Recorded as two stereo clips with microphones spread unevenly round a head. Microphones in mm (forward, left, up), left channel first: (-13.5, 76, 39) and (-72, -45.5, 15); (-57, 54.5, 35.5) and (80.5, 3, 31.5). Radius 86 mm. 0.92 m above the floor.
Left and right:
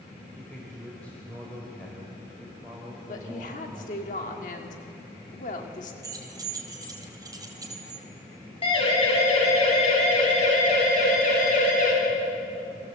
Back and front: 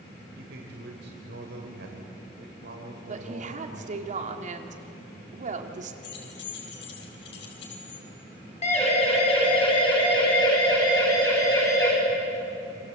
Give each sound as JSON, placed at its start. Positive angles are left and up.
{"t": 0.4, "sound": "a man speaking", "azimuth_deg": -20, "distance_m": 3.5}
{"t": 3.1, "sound": "a woman speaking", "azimuth_deg": 20, "distance_m": 2.5}
{"t": 6.0, "sound": "keys jangling", "azimuth_deg": 180, "distance_m": 4.0}
{"t": 8.6, "sound": "a siren", "azimuth_deg": 115, "distance_m": 7.5}